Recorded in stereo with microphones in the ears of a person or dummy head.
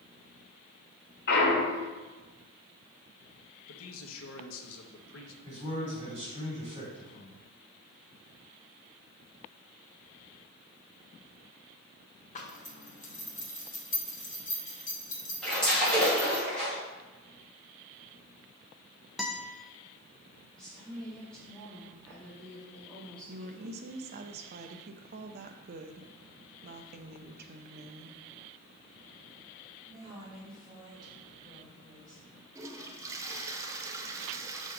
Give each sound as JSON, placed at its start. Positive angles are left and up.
{"t": 1.3, "sound": "a clunk", "side_deg": 60, "distance_m": 1.6}
{"t": 3.7, "sound": "a man speaking", "side_deg": 80, "distance_m": 1.2}
{"t": 5.4, "sound": "a man speaking", "side_deg": -35, "distance_m": 3.0}
{"t": 12.3, "sound": "a zipper", "side_deg": 40, "distance_m": 0.7}
{"t": 15.4, "sound": "a splash", "side_deg": 5, "distance_m": 3.0}
{"t": 19.2, "sound": "a guitar", "side_deg": 0, "distance_m": 0.7}
{"t": 20.6, "sound": "a woman speaking", "side_deg": 5, "distance_m": 2.5}
{"t": 23.3, "sound": "a woman speaking", "side_deg": -50, "distance_m": 0.7}
{"t": 29.9, "sound": "a woman speaking", "side_deg": -20, "distance_m": 2.5}
{"t": 32.5, "sound": "a toilet flushing", "side_deg": -20, "distance_m": 0.8}